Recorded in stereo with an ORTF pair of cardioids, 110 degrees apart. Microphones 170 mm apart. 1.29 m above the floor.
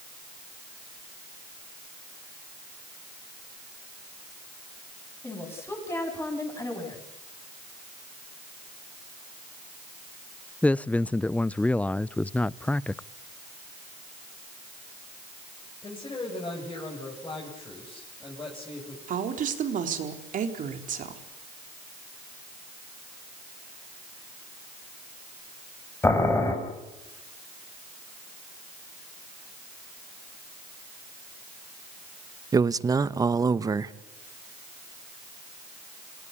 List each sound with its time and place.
5.2 s a woman speaking: 10° left, 10 m; by 7.0 s 20° left, 9.5 m
10.6 s a man speaking: 10° left, 0.6 m
15.8 s a man speaking: 25° left, 8 m
19.1 s a woman speaking: 50° right, 4 m
26.0 s boiling: 15° left, 5.5 m
32.5 s a man speaking: 20° right, 1.0 m